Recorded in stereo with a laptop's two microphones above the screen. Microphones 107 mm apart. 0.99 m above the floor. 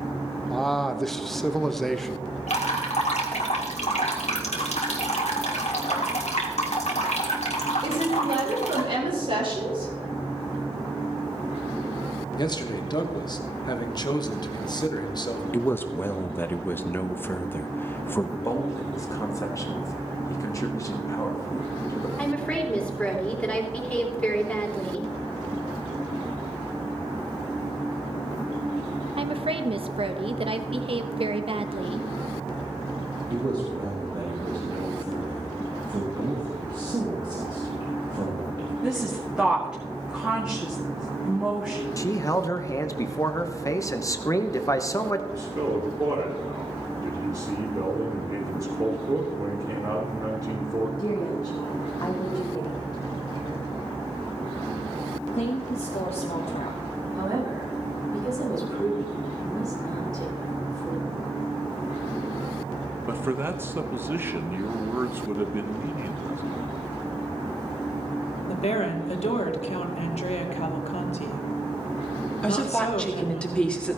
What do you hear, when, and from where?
0.5 s a man speaking: centre (ahead or behind), 0.9 m
2.5 s dripping: 85° left, 1.8 m
7.8 s a woman speaking: 55° right (ahead or behind), 4 m
12.4 s a man speaking: 40° left (ahead or behind), 1.0 m
15.5 s a man speaking: 20° left (ahead or behind), 0.9 m
18.4 s a man speaking: 30° left (ahead or behind), 1.2 m
22.2 s a woman speaking: 10° left (ahead or behind), 3 m
29.2 s a woman speaking: 55° right (ahead or behind), 0.9 m
33.3 s a man speaking: 35° right (ahead or behind), 1.6 m
38.8 s a woman speaking: 10° right (ahead or behind), 2.0 m
42.0 s a man speaking: 30° left (ahead or behind), 0.9 m
45.3 s a man speaking: 35° right (ahead or behind), 2.5 m
51.0 s a woman speaking: 35° left (ahead or behind), 1.0 m
55.3 s a woman speaking: 65° left (ahead or behind), 1.3 m
57.1 s a woman speaking: 35° right (ahead or behind), 4 m
63.1 s a man speaking: 20° right (ahead or behind), 0.9 m
68.5 s a woman speaking: 70° left (ahead or behind), 1.6 m
72.4 s a woman speaking: 10° left (ahead or behind), 2 m